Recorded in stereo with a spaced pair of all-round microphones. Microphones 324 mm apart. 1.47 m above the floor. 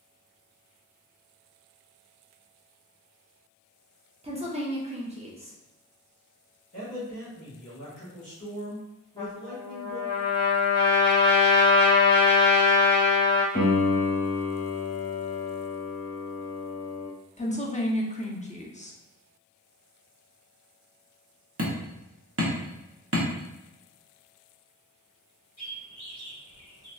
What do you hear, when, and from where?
4.2 s a woman speaking: 20° right (ahead or behind), 0.8 m
6.7 s a man speaking: 45° left (ahead or behind), 1.6 m
9.2 s a trumpet: 15° left (ahead or behind), 1.5 m
13.5 s a piano: 40° left (ahead or behind), 1.1 m
17.4 s a woman speaking: 20° left (ahead or behind), 0.5 m
21.6 s hammering: 45° right (ahead or behind), 0.8 m
25.6 s a bird: 50° left (ahead or behind), 1.6 m